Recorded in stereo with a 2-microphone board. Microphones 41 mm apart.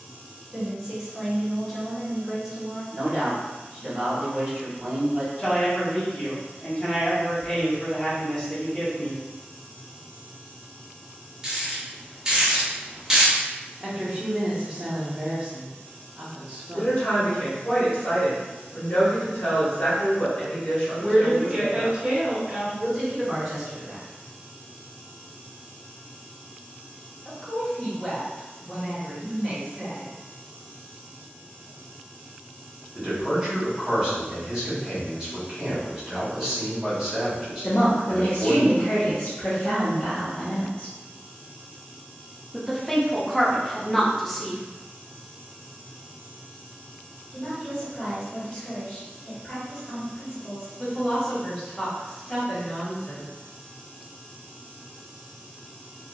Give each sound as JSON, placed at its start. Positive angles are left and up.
{"t": 0.5, "sound": "a woman speaking", "side_deg": -5, "distance_m": 1.3}
{"t": 2.9, "sound": "a man speaking", "side_deg": -15, "distance_m": 1.4}
{"t": 5.4, "sound": "a man speaking", "side_deg": 25, "distance_m": 1.7}
{"t": 11.4, "sound": "a rattle", "side_deg": -15, "distance_m": 1.3}
{"t": 13.8, "sound": "a woman speaking", "side_deg": -20, "distance_m": 0.7}
{"t": 16.7, "sound": "a woman speaking", "side_deg": 35, "distance_m": 1.5}
{"t": 21.0, "sound": "a woman speaking", "side_deg": -20, "distance_m": 1.2}
{"t": 22.8, "sound": "a man speaking", "side_deg": 0, "distance_m": 1.9}
{"t": 27.2, "sound": "a woman speaking", "side_deg": 20, "distance_m": 1.1}
{"t": 33.0, "sound": "a man speaking", "side_deg": -5, "distance_m": 1.6}
{"t": 37.6, "sound": "a woman speaking", "side_deg": 35, "distance_m": 0.8}
{"t": 42.5, "sound": "a woman speaking", "side_deg": 5, "distance_m": 0.6}
{"t": 47.3, "sound": "a woman speaking", "side_deg": 20, "distance_m": 1.9}
{"t": 50.8, "sound": "a woman speaking", "side_deg": 10, "distance_m": 1.2}